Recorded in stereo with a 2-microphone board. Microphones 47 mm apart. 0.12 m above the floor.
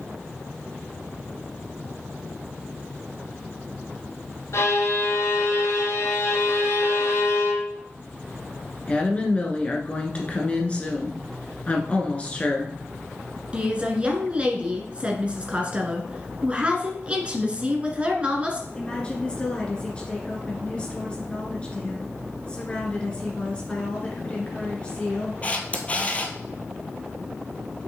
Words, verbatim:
Adam and Millie are going to come in soon. I'm almost sure. She is a young lady, said Missus Costello, who has an intimacy with her mamma's... Imagine his delight as each day opened new stores of knowledge to him, surrounded as he was by all that could encourage zeal.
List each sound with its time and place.
4.5 s a violin: 65° left (ahead or behind), 1.5 m
8.9 s a woman speaking: 25° left (ahead or behind), 1.8 m
13.5 s a woman speaking: 25° right (ahead or behind), 1.7 m
18.8 s a woman speaking: 20° left (ahead or behind), 1.8 m
25.4 s a camera shutter: 30° left (ahead or behind), 1.1 m